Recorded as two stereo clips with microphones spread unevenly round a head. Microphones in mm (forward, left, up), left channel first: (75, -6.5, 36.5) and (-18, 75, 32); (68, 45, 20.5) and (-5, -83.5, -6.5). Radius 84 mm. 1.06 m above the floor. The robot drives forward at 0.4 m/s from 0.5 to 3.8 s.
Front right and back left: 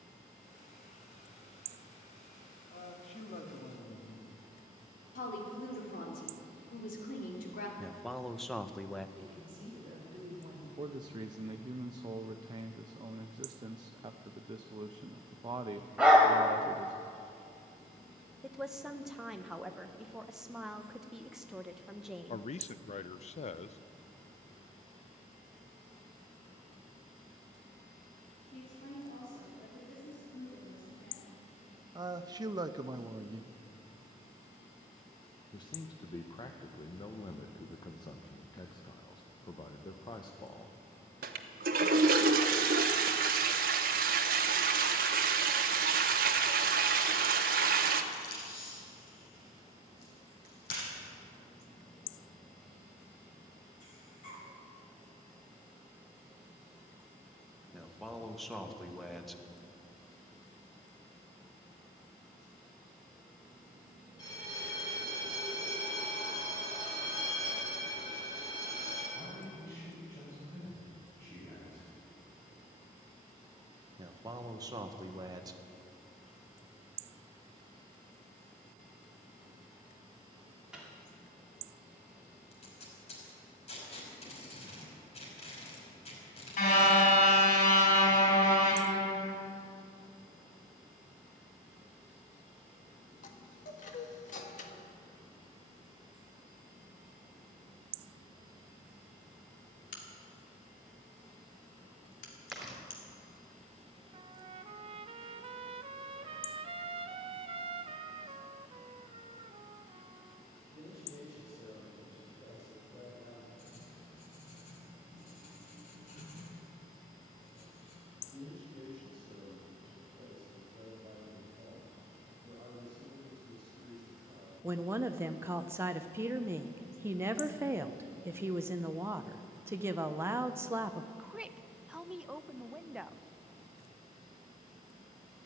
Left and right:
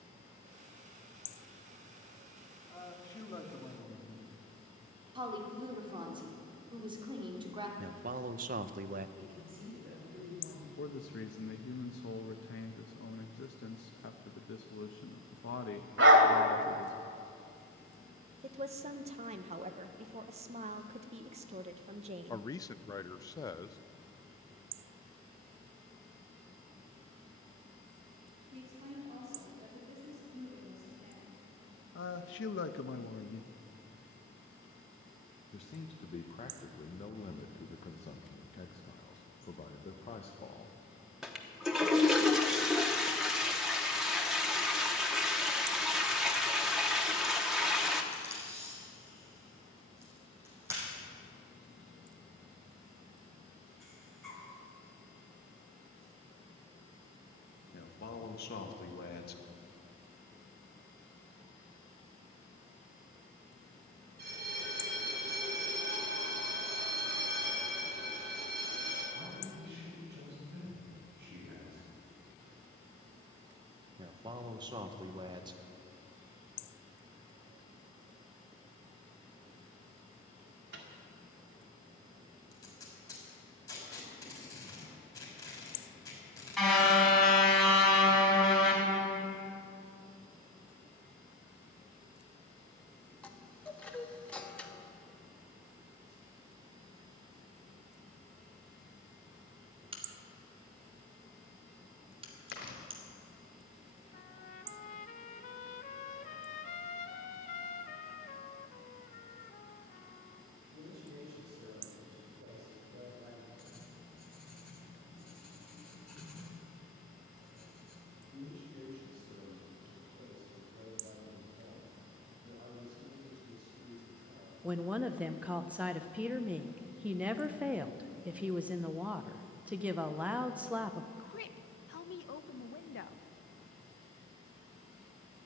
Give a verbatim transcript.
Polly flew to Fonzie, who was clinging to Grapple. Now follow softly, Web. For this reason, the human soul retains its own existence after the dissolution of the body. It was some time, however, before a smile could be extorted from Jane. A recent writer says, He explained also that the business of moving was the man. Uh, she'll like my warning. There seems to be practically no limit to the consumption of textiles, provided their price fall. Now follow softly, lads. Follow softly, lads. When one of them caught sight of Peter Mink, he never failed, if he was in the water, to give a loud slap of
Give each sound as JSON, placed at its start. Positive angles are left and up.
{"t": 2.7, "sound": "a man speaking", "azimuth_deg": -5, "distance_m": 2.5}
{"t": 5.2, "sound": "a woman speaking", "azimuth_deg": -60, "distance_m": 2.5}
{"t": 7.8, "sound": "a man speaking", "azimuth_deg": -130, "distance_m": 0.6}
{"t": 9.2, "sound": "a woman speaking", "azimuth_deg": -160, "distance_m": 4.0}
{"t": 10.8, "sound": "a man speaking", "azimuth_deg": 85, "distance_m": 0.7}
{"t": 16.0, "sound": "a dog barking", "azimuth_deg": -135, "distance_m": 1.7}
{"t": 18.4, "sound": "a woman speaking", "azimuth_deg": -135, "distance_m": 0.8}
{"t": 22.3, "sound": "a man speaking", "azimuth_deg": -10, "distance_m": 0.5}
{"t": 28.5, "sound": "a woman speaking", "azimuth_deg": -75, "distance_m": 2.0}
{"t": 31.9, "sound": "a man speaking", "azimuth_deg": 80, "distance_m": 0.7}
{"t": 35.5, "sound": "a man speaking", "azimuth_deg": 10, "distance_m": 1.0}
{"t": 41.2, "sound": "a toilet flushing", "azimuth_deg": 150, "distance_m": 0.9}
{"t": 48.1, "sound": "tape being pulled", "azimuth_deg": -45, "distance_m": 7.0}
{"t": 53.8, "sound": "breathing", "azimuth_deg": -25, "distance_m": 5.5}
{"t": 57.7, "sound": "a man speaking", "azimuth_deg": 50, "distance_m": 1.7}
{"t": 64.2, "sound": "a bell", "azimuth_deg": -105, "distance_m": 5.0}
{"t": 69.2, "sound": "a man speaking", "azimuth_deg": -115, "distance_m": 7.0}
{"t": 74.0, "sound": "a man speaking", "azimuth_deg": -165, "distance_m": 1.0}
{"t": 80.7, "sound": "a microwave", "azimuth_deg": -135, "distance_m": 2.0}
{"t": 82.5, "sound": "tape being pulled", "azimuth_deg": -5, "distance_m": 5.5}
{"t": 86.6, "sound": "a car horn", "azimuth_deg": -25, "distance_m": 5.0}
{"t": 93.2, "sound": "a chime", "azimuth_deg": -20, "distance_m": 1.4}
{"t": 99.9, "sound": "a crack", "azimuth_deg": -65, "distance_m": 2.0}
{"t": 102.5, "sound": "chewing", "azimuth_deg": 50, "distance_m": 3.0}
{"t": 104.1, "sound": "a trumpet", "azimuth_deg": 95, "distance_m": 0.7}
{"t": 110.7, "sound": "a man speaking", "azimuth_deg": -110, "distance_m": 4.5}
{"t": 113.6, "sound": "writing", "azimuth_deg": -25, "distance_m": 2.5}
{"t": 118.3, "sound": "a man speaking", "azimuth_deg": -160, "distance_m": 5.0}
{"t": 124.6, "sound": "a woman speaking", "azimuth_deg": -175, "distance_m": 0.7}
{"t": 131.2, "sound": "a woman speaking", "azimuth_deg": 60, "distance_m": 0.7}